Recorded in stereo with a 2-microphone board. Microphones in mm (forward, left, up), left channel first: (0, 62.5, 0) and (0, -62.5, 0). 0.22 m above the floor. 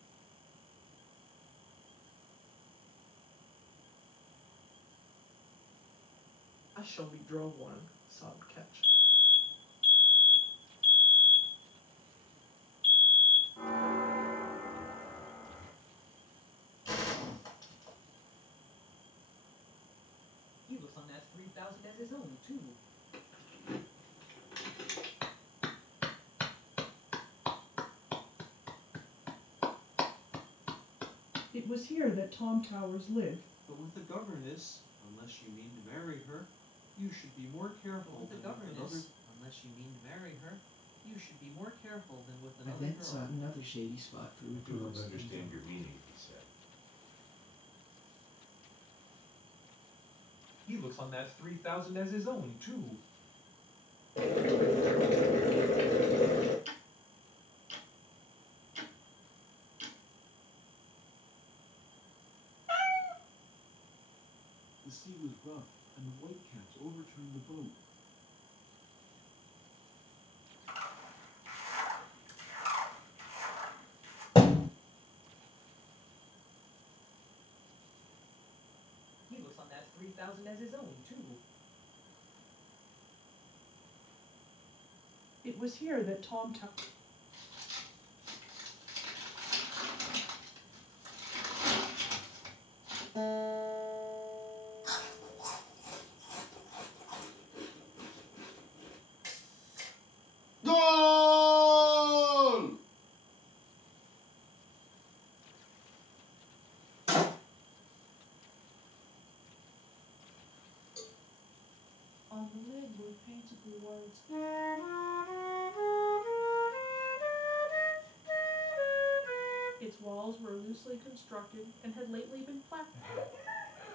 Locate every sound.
6.8 s a woman speaking: 30° left (ahead or behind), 2.0 m
8.8 s a fire alarm: 5° left (ahead or behind), 2 m
13.6 s a bell: 15° left (ahead or behind), 2 m
16.9 s a gunshot: 30° left (ahead or behind), 2 m
20.7 s a man speaking: 40° left (ahead or behind), 1.7 m
23.1 s keys jangling: 35° left (ahead or behind), 1.3 m
25.2 s a clap: 15° left (ahead or behind), 0.8 m
31.5 s a woman speaking: 45° left (ahead or behind), 1.7 m
33.7 s a man speaking: 25° left (ahead or behind), 1.3 m
38.0 s a man speaking: 10° left (ahead or behind), 1.2 m
42.6 s a man speaking: 50° left (ahead or behind), 1.6 m
44.5 s a man speaking: 35° left (ahead or behind), 1.7 m
50.7 s a man speaking: 15° left (ahead or behind), 1.2 m
54.2 s boiling: 65° left (ahead or behind), 1.4 m
56.6 s ticking: 75° right (ahead or behind), 0.6 m
62.7 s a cat meowing: 75° right (ahead or behind), 1.5 m
64.8 s a man speaking: 35° left (ahead or behind), 1.2 m
70.7 s a zipper: 55° right (ahead or behind), 2.0 m
74.3 s a thud: 45° left (ahead or behind), 1.7 m
79.3 s a man speaking: 20° right (ahead or behind), 1.1 m
85.4 s a woman speaking: centre (ahead or behind), 1.1 m
86.8 s crumpling: 30° right (ahead or behind), 2 m
93.2 s a guitar: 40° right (ahead or behind), 1.5 m
94.8 s chewing: 30° left (ahead or behind), 1.2 m
99.2 s a camera shutter: 25° right (ahead or behind), 1.1 m
100.6 s a shout: centre (ahead or behind), 1.4 m
107.1 s a door slam: 55° right (ahead or behind), 1.9 m
111.0 s a cowbell: 55° left (ahead or behind), 0.8 m
112.3 s a woman speaking: 25° right (ahead or behind), 1.2 m
114.3 s a flute: 35° left (ahead or behind), 0.6 m
119.8 s a woman speaking: 15° right (ahead or behind), 0.9 m
122.9 s a giggle: 20° left (ahead or behind), 1.0 m